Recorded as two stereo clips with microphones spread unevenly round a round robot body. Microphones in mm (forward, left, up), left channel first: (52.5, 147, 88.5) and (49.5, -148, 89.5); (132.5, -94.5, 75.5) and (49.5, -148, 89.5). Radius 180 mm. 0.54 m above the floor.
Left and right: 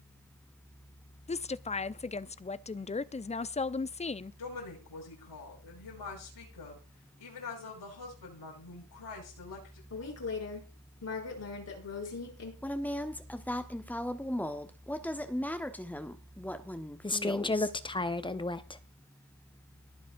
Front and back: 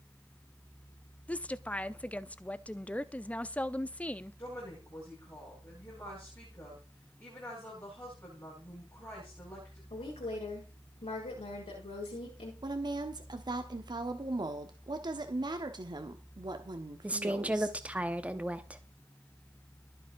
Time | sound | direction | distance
1.3 | a woman speaking | 55° left | 0.6 m
4.4 | a woman speaking | 105° left | 8 m
9.9 | a woman speaking | 55° left | 7.5 m
12.6 | a woman speaking | 175° left | 1.1 m
17.0 | a woman speaking | 135° left | 1.0 m